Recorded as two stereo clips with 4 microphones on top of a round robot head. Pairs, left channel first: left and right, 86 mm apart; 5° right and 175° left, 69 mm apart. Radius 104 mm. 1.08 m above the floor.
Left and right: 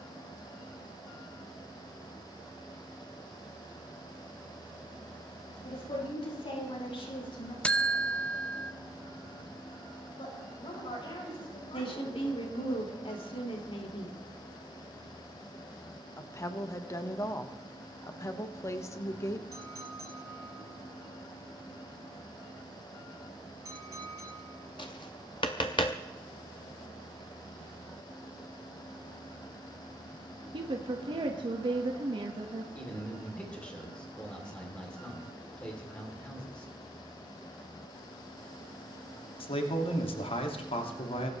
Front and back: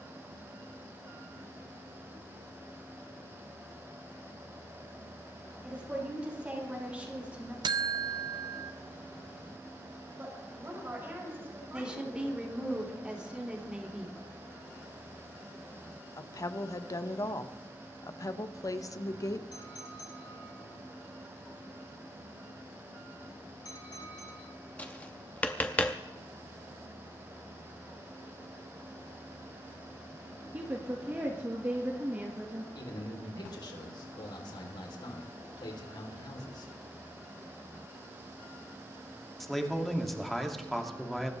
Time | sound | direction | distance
5.6 | a woman speaking | 105° left | 7 m
7.6 | a buzzer | 170° left | 0.8 m
10.2 | a woman speaking | 115° left | 6 m
11.7 | a woman speaking | 100° left | 3.5 m
16.2 | a woman speaking | 35° left | 1.2 m
19.5 | a clink | 35° right | 7.5 m
24.8 | tapping | 50° left | 0.5 m
30.5 | a woman speaking | 115° right | 1.5 m
32.8 | a man speaking | 10° left | 3 m
39.4 | a man speaking | 85° left | 2 m